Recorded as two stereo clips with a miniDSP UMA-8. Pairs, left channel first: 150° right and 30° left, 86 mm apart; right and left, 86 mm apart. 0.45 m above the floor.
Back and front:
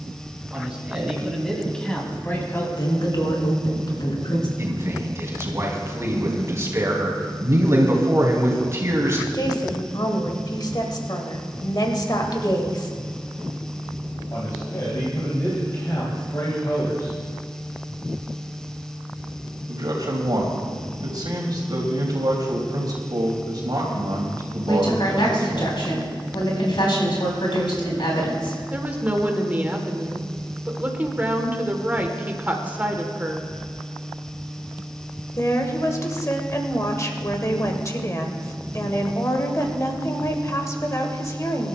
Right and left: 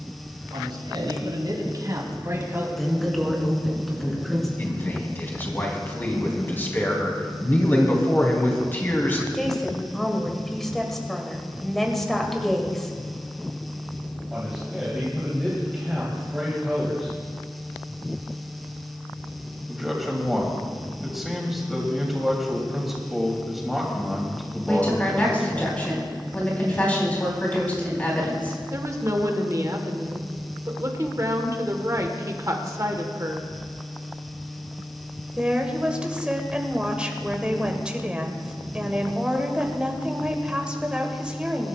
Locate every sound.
0.5 s a man speaking: 105° left, 4 m; by 2.7 s 150° left, 3.5 m
2.8 s a woman speaking: straight behind, 4 m
4.6 s a man speaking: 25° right, 3 m
9.3 s a woman speaking: 175° right, 1.9 m
14.3 s a man speaking: 170° left, 2.5 m
19.7 s a man speaking: straight ahead, 3 m
24.7 s a woman speaking: 165° right, 4 m
28.7 s a woman speaking: 85° left, 1.5 m
35.4 s a woman speaking: 165° left, 1.8 m